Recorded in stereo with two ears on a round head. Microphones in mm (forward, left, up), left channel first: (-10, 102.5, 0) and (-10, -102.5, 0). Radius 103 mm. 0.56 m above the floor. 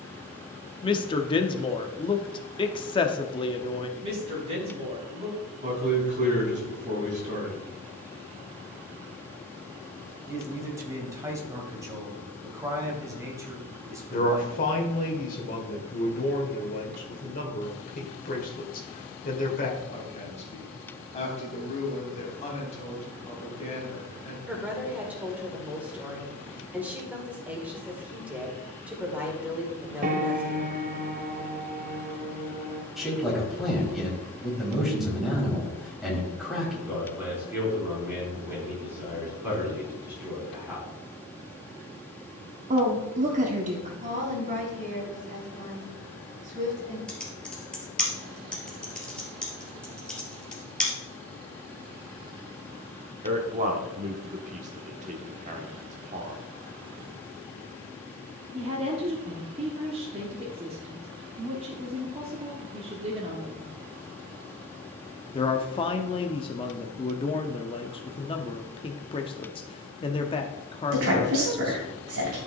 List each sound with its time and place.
0.8 s a woman speaking: 20° left (ahead or behind), 0.7 m
4.0 s a woman speaking: 25° right (ahead or behind), 4.5 m
5.6 s a man speaking: 35° right (ahead or behind), 4 m
10.3 s a man speaking: 15° right (ahead or behind), 2.5 m
14.1 s a man speaking: 40° left (ahead or behind), 2.5 m
19.9 s a woman speaking: 30° left (ahead or behind), 3.5 m
24.5 s a woman speaking: 5° right (ahead or behind), 2 m
30.0 s a piano: 35° right (ahead or behind), 0.9 m
33.0 s a man speaking: centre (ahead or behind), 4 m
36.9 s a man speaking: 10° right (ahead or behind), 4.5 m
42.7 s a woman speaking: 35° right (ahead or behind), 1.0 m
44.0 s a woman speaking: 35° right (ahead or behind), 4 m
47.1 s typing on a keyboard: 5° left (ahead or behind), 2.5 m
53.2 s a man speaking: 30° right (ahead or behind), 1.3 m
58.5 s a woman speaking: 25° right (ahead or behind), 1.4 m
65.3 s a man speaking: 25° left (ahead or behind), 0.6 m
70.9 s a woman speaking: 55° right (ahead or behind), 2.5 m